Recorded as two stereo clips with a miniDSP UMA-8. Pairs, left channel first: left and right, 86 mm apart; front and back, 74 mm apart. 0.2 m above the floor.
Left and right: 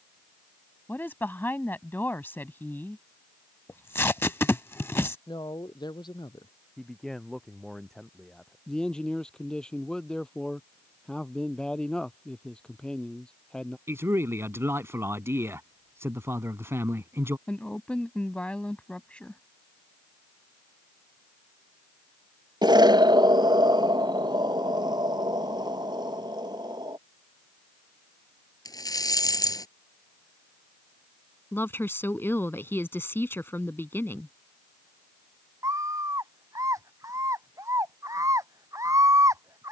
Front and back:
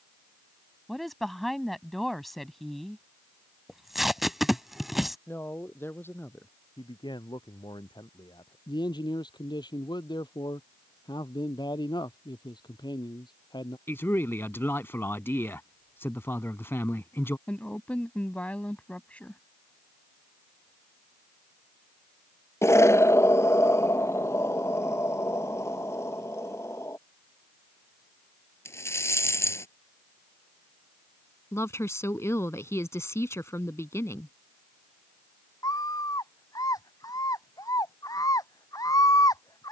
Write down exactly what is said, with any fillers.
"What is behind that door?" said he. No, there was another. He began looking more intently at it. The engineer's condition would, therefore, have been bad enough if his companions had not... "It's really a delightful idea," said the father of the family. Enjoy an open and violent rupture. Loved her so ill that he has deceived her from the beginning.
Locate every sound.
0.9 s a woman speaking: 85° left
3.7 s tape being pulled: 100° left
5.3 s a man speaking: 60° left
6.8 s a man speaking: 5° left
8.7 s a man speaking: 10° left
13.9 s a man speaking: 45° right
17.5 s a woman speaking: 35° left
22.6 s an explosion: 55° right
28.6 s a rattle: 50° left
31.5 s a woman speaking: 35° left
35.6 s a scream: 35° right